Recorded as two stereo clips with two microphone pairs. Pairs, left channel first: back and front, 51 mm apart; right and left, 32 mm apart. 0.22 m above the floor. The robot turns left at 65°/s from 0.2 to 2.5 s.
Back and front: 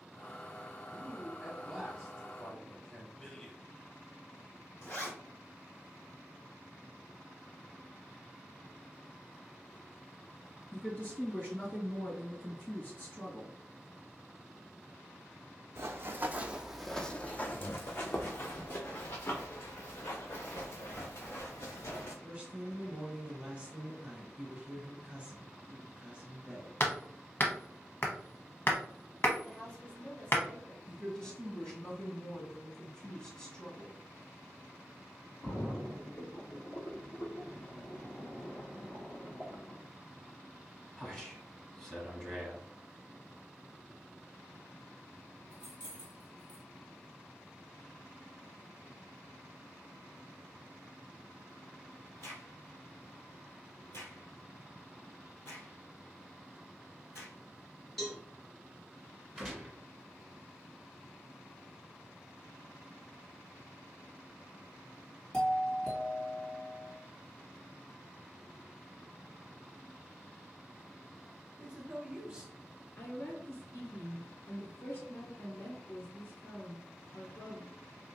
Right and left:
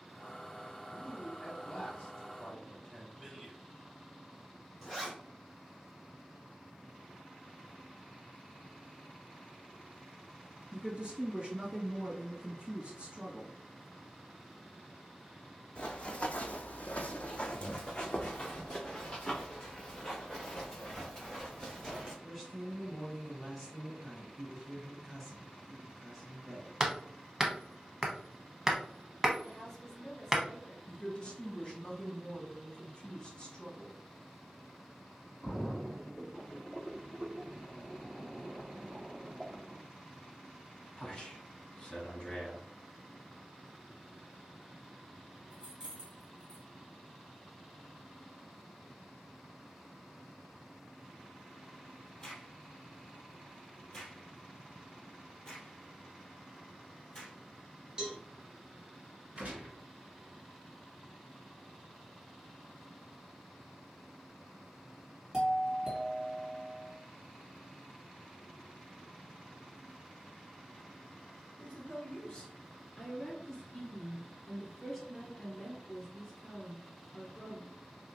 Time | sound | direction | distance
0.9 | a man speaking | 35° right | 1.3 m
3.1 | a man speaking | 135° left | 1.2 m
4.8 | a zipper | 175° left | 2 m
10.7 | a woman speaking | 140° left | 2 m
15.8 | running footsteps | 35° right | 0.7 m
22.2 | a woman speaking | 5° right | 1.4 m
26.8 | hammering | 160° left | 0.7 m
29.4 | a woman speaking | 165° right | 1.2 m
30.9 | a woman speaking | 120° right | 1.6 m
35.4 | a splash | 170° right | 1.7 m
41.0 | a man speaking | 110° right | 1.5 m
45.5 | keys jangling | 155° left | 2 m
52.2 | a crack | 165° right | 2.0 m
58.0 | a cowbell | 100° left | 1.0 m
59.4 | a gunshot | 85° left | 1.7 m
65.3 | a doorbell | 125° left | 1.6 m
71.6 | a man speaking | 60° right | 1.1 m
73.0 | a woman speaking | 175° right | 2 m